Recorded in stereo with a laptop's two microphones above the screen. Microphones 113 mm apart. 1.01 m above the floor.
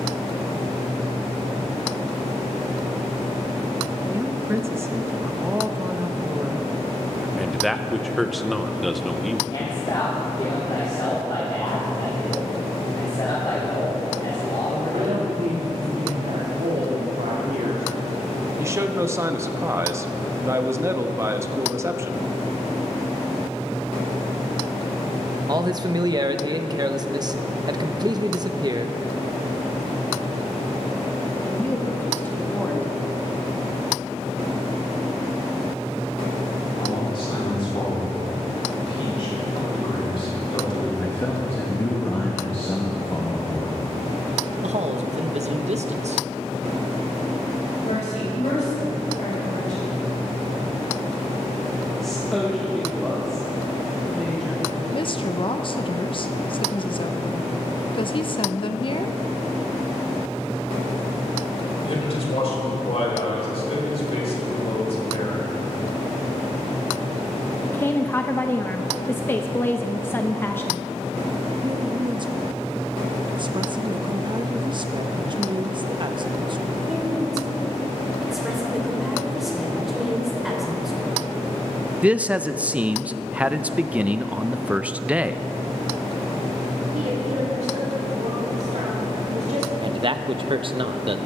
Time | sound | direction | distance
4.1 | a woman speaking | 20° right (ahead or behind) | 1.2 m
7.4 | a man speaking | centre (ahead or behind) | 0.6 m
9.5 | a man speaking | 40° left (ahead or behind) | 2.5 m
14.9 | a woman speaking | 85° right | 1.9 m
18.6 | a man speaking | 25° right (ahead or behind) | 1.0 m
25.5 | a man speaking | 35° right (ahead or behind) | 0.8 m
31.3 | a woman speaking | 15° left (ahead or behind) | 1.8 m
36.8 | a man speaking | 45° left (ahead or behind) | 3 m
41.0 | a man speaking | 25° left (ahead or behind) | 1.1 m
44.6 | a man speaking | 65° right (ahead or behind) | 0.8 m
47.8 | a woman speaking | 75° left (ahead or behind) | 5.5 m
52.0 | a woman speaking | 5° left (ahead or behind) | 1.2 m
54.9 | a woman speaking | 45° left (ahead or behind) | 0.8 m
61.8 | a man speaking | 55° left (ahead or behind) | 4 m
67.6 | a woman speaking | 20° left (ahead or behind) | 0.7 m
71.6 | a woman speaking | 40° right (ahead or behind) | 0.9 m
76.9 | a woman speaking | centre (ahead or behind) | 3.5 m
82.0 | a man speaking | 10° right (ahead or behind) | 0.5 m
86.9 | a woman speaking | 65° right (ahead or behind) | 1.8 m
89.8 | a man speaking | 45° right (ahead or behind) | 0.7 m